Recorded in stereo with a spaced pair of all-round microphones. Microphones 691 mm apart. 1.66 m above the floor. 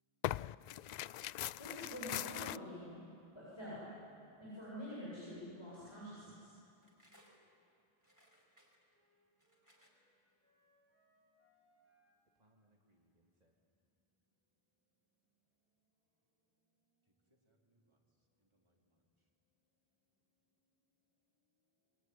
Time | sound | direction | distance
0.2 | tearing paper | 80° left | 0.5 m
1.6 | a woman speaking | 40° left (ahead or behind) | 8 m
6.8 | cutlery clinking | 25° right (ahead or behind) | 5 m
8.9 | a flute | 20° left (ahead or behind) | 9.5 m
12.2 | a man speaking | 75° right (ahead or behind) | 2 m
17.0 | a man speaking | 45° right (ahead or behind) | 4 m